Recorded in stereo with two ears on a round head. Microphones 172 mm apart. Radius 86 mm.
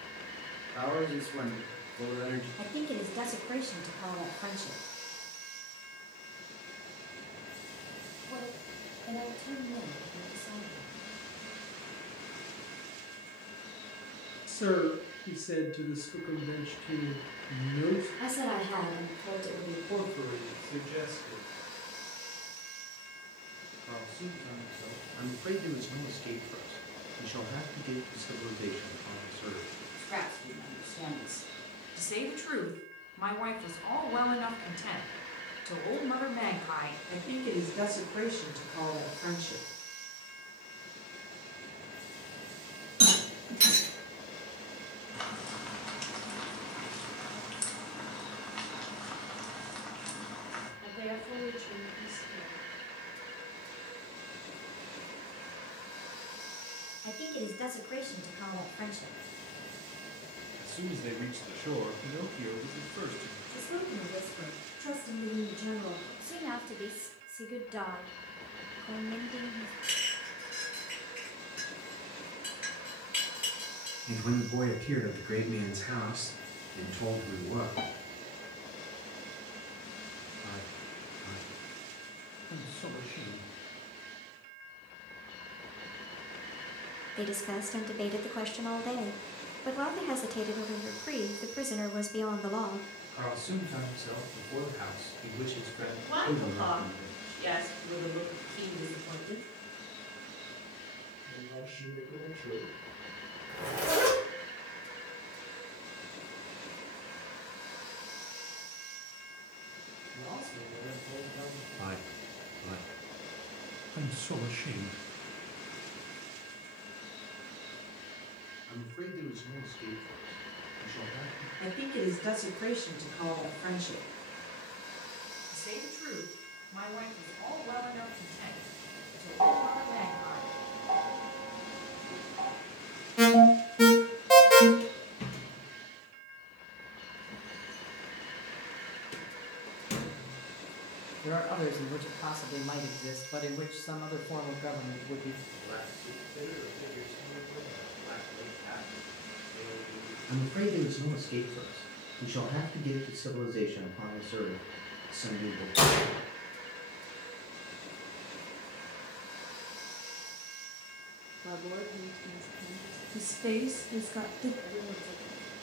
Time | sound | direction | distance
0.7 | a man speaking | 80° right | 1.5 m
2.6 | a woman speaking | 20° right (ahead or behind) | 0.9 m
8.3 | a woman speaking | 25° left (ahead or behind) | 1.0 m
14.5 | a woman speaking | 45° left (ahead or behind) | 0.7 m
18.2 | a woman speaking | 30° right (ahead or behind) | 2 m
19.9 | a man speaking | 40° right (ahead or behind) | 2 m
23.8 | a man speaking | 25° right (ahead or behind) | 1.0 m
25.2 | a man speaking | 85° right | 0.9 m
30.0 | a woman speaking | 10° left (ahead or behind) | 2 m
32.0 | a woman speaking | 60° left (ahead or behind) | 0.9 m
37.1 | a woman speaking | 45° right (ahead or behind) | 1.8 m
43.0 | a rattle | 40° right (ahead or behind) | 2.5 m
45.1 | frying | 5° left (ahead or behind) | 0.7 m
50.8 | a woman speaking | 25° right (ahead or behind) | 2 m
57.0 | a woman speaking | 70° left (ahead or behind) | 1.0 m
60.6 | a man speaking | 40° right (ahead or behind) | 0.8 m
63.5 | a woman speaking | 75° right (ahead or behind) | 2 m
66.2 | a woman speaking | 5° right (ahead or behind) | 0.8 m
69.8 | a clink | 10° right (ahead or behind) | 2 m
74.1 | a man speaking | 65° right (ahead or behind) | 2 m
77.8 | a piano | 35° left (ahead or behind) | 0.6 m
80.4 | a man speaking | 50° left (ahead or behind) | 0.6 m
87.2 | a woman speaking | centre (ahead or behind) | 0.7 m
93.1 | a man speaking | 25° right (ahead or behind) | 2.5 m
96.0 | a woman speaking | 80° right | 2 m
101.2 | a man speaking | 60° right (ahead or behind) | 1.9 m
103.5 | a zipper | 15° right (ahead or behind) | 1.5 m
110.1 | a man speaking | 35° right (ahead or behind) | 2.5 m
111.8 | a man speaking | 50° right (ahead or behind) | 0.5 m
118.7 | a man speaking | 15° left (ahead or behind) | 1.4 m
121.6 | a woman speaking | 80° right | 2.5 m
125.5 | a woman speaking | 55° right (ahead or behind) | 1.7 m
129.4 | a bell | 25° right (ahead or behind) | 1.1 m
133.2 | an alarm | centre (ahead or behind) | 1.2 m
134.8 | a rattle | 35° left (ahead or behind) | 0.5 m
141.2 | a man speaking | 30° left (ahead or behind) | 0.7 m
145.5 | a man speaking | 75° right (ahead or behind) | 1.4 m
150.3 | a man speaking | 50° right (ahead or behind) | 0.9 m
155.8 | a gunshot | 30° left (ahead or behind) | 1.1 m
161.4 | a woman speaking | 30° right (ahead or behind) | 0.5 m
163.1 | a woman speaking | 20° right (ahead or behind) | 0.8 m
164.6 | a man speaking | 30° right (ahead or behind) | 1.3 m